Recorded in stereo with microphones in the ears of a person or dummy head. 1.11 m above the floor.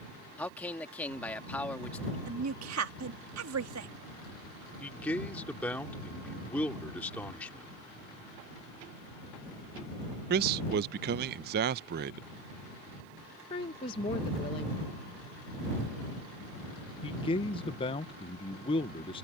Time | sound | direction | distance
0.4 | a man speaking | 10° left (ahead or behind) | ?
2.3 | a woman speaking | 75° right (ahead or behind) | ?
4.8 | a man speaking | 10° left (ahead or behind) | ?
10.3 | a man speaking | 55° right (ahead or behind) | ?
13.5 | a woman speaking | 25° left (ahead or behind) | ?
17.0 | a man speaking | 30° left (ahead or behind) | ?